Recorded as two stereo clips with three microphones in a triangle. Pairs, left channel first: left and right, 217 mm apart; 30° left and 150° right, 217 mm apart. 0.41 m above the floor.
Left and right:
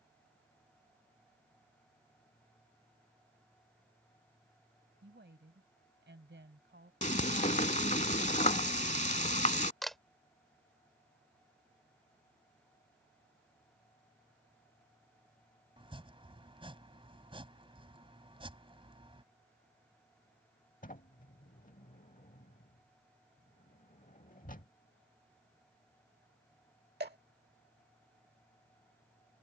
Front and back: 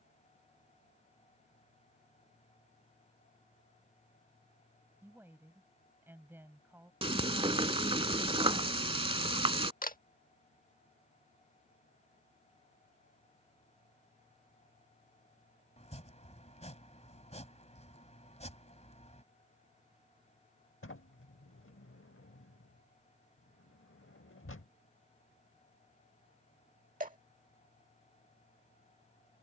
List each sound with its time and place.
5.0 s a woman speaking: 70° right
7.0 s frying: 150° left
9.8 s a camera shutter: straight ahead
15.8 s chopping: 25° right
20.8 s a sliding door: 40° left
27.0 s dripping: 110° right